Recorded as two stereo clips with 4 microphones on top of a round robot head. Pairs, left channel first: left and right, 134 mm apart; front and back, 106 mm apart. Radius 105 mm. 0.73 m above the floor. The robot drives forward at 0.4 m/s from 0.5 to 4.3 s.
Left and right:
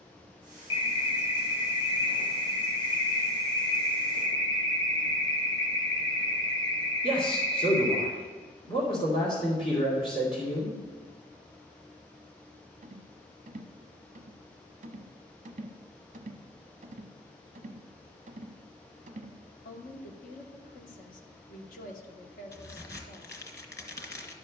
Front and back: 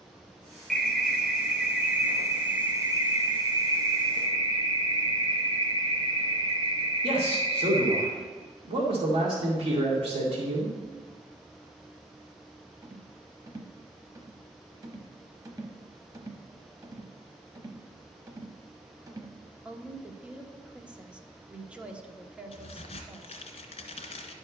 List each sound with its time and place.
0.7 s an alarm: 85° left, 1.5 m; by 8.0 s 145° left, 2.0 m
7.0 s a man speaking: 145° left, 2.5 m
12.8 s a rattle: 120° right, 0.8 m
19.6 s a woman speaking: 100° left, 1.4 m
22.5 s a crack: 25° left, 1.5 m